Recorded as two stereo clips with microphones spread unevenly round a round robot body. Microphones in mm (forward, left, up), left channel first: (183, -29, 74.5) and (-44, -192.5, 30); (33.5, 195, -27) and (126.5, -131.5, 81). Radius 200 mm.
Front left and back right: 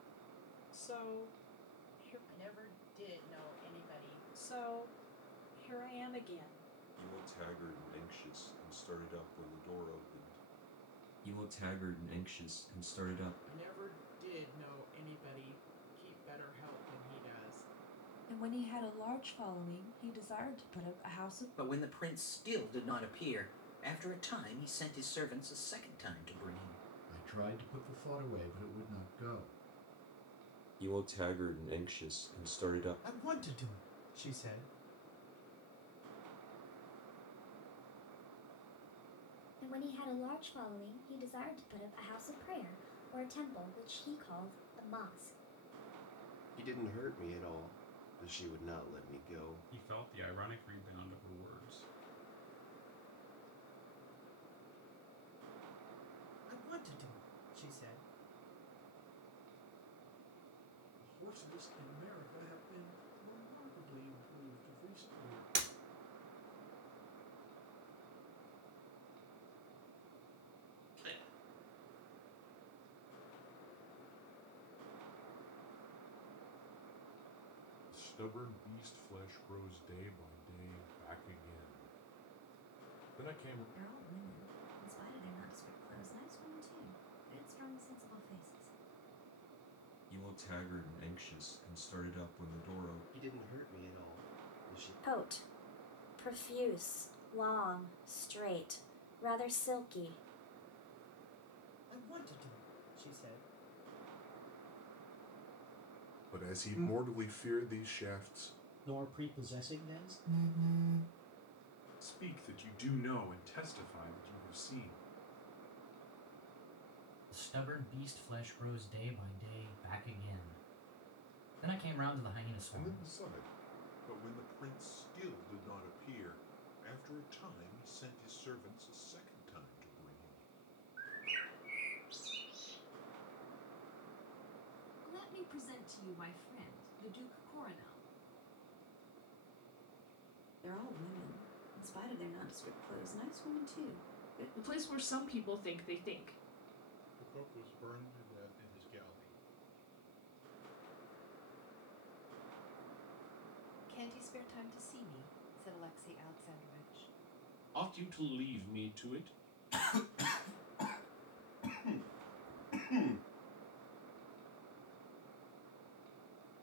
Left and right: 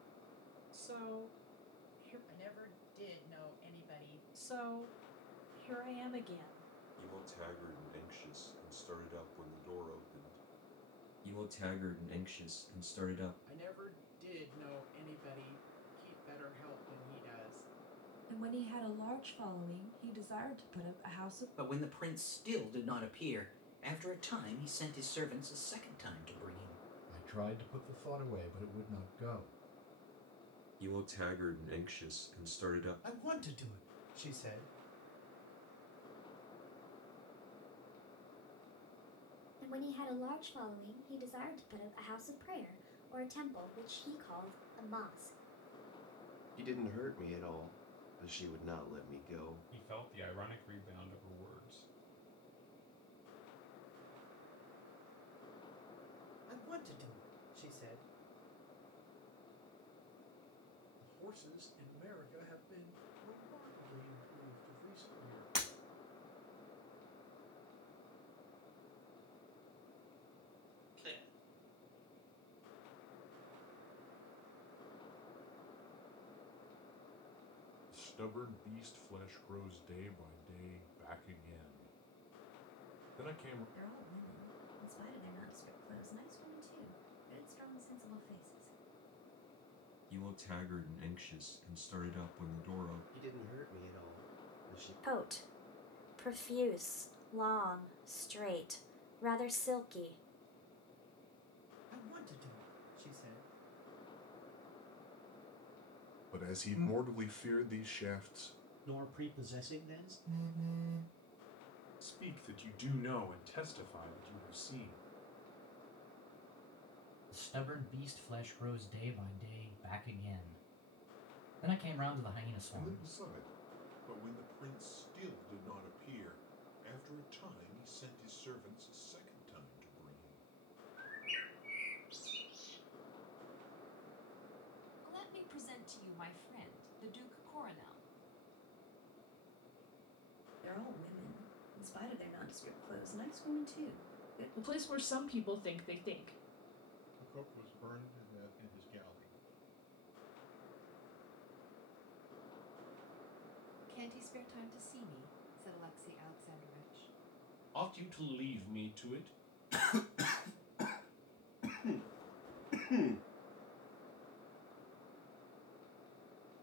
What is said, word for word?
So, here... I never did know anybody. So, here I am again. You looked haggard and anxious and started up when the door opened. You looked haggard and anxious and started up. I never did know anybody keep better health than he does. And when he had a large following, he desired to put up a house of... But when the prince still did not appear, after a time he sent his servants a second time to bring him. I tried to put the thought away, but it would not go. You looked haggard and anxious and started up. I want to do it, she said. And when he had a large following, he desired to put up a house of prayer, or a temple, which he called a mosque. He didn't hurt me at all, but she would not let me go. He felt the ironic rebound of her words. I want to do it, she said. The horses in America have been remarkably improved of recent years. Clear. The stubborn beast flesh grows day by day back again. Then I came... They're all women. In spite of their nondescript clothes, nice women too. Good, strong, sensible faces. You looked haggard and anxious and started up when the door opened. He didn't hurt me at all. She... Coat. Profuse. Long. Straight. Rather silky. I want to do it, she said. But as he mortally feared these shafts... Nor prepossessing then? Mm-hmm. Speak that you do know and testify that you have seen. The stubborn beast flesh grows day by day back again. Then I came round to the hyena swarm. And then beside, but when the prince still did not appear, after a time he sent his servants a second time to bring him. Let me present to you my friend, the Duke Coronel. They're all women. In spite of their nondescript clothes, nice women too. Good. The place where some people think they think. The cook was burned to death in his galley. Can't he spare time to see me? Said Alexei Alexandrovich. Ought you to leave me to it?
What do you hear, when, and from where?
0.7 s a woman speaking: 10° right, 0.8 m
2.3 s a woman speaking: 85° left, 1.5 m
4.3 s a woman speaking: 60° left, 0.8 m
7.0 s a man speaking: 25° left, 1.3 m
11.2 s a man speaking: 170° left, 2.5 m
13.5 s a woman speaking: 110° right, 1.2 m
18.3 s a woman speaking: 20° right, 1.0 m
21.6 s a man speaking: 55° left, 1.4 m
27.1 s a man speaking: 145° right, 2.5 m
30.8 s a man speaking: 120° right, 0.8 m
33.0 s a man speaking: 55° left, 1.9 m
39.6 s a woman speaking: 50° left, 1.5 m
46.6 s a man speaking: 80° left, 0.8 m
49.7 s a man speaking: 175° right, 2 m
56.5 s a man speaking: 140° right, 2 m
61.0 s a man speaking: 145° right, 2 m
65.5 s breaking glass: 165° right, 2.0 m
71.0 s a man speaking: 140° right, 2.0 m
77.9 s a man speaking: 110° left, 0.8 m
83.7 s a woman speaking: straight behind, 2.5 m
90.1 s a man speaking: 30° left, 2 m
93.1 s a man speaking: 135° right, 2 m
95.0 s a woman speaking: 35° left, 1.1 m
101.9 s a man speaking: 150° right, 1.3 m
106.3 s a man speaking: 130° left, 0.8 m
108.8 s a man speaking: 115° right, 1.0 m
110.3 s a phone buzzing: 145° right, 1.1 m
112.0 s a man speaking: 65° left, 1.1 m
117.3 s a man speaking: 165° right, 2 m
122.7 s a man speaking: 25° left, 1.1 m
124.1 s a man speaking: 15° left, 0.9 m
131.0 s a bird: 140° right, 1.9 m
135.0 s a woman speaking: 50° left, 2 m
140.6 s a woman speaking: 150° left, 1.4 m
144.6 s a woman speaking: 80° left, 1.0 m
147.2 s a man speaking: 170° right, 1.2 m
153.9 s a woman speaking: 15° right, 1.2 m
157.7 s a man speaking: straight behind, 1.7 m
159.7 s a cough: 70° left, 1.6 m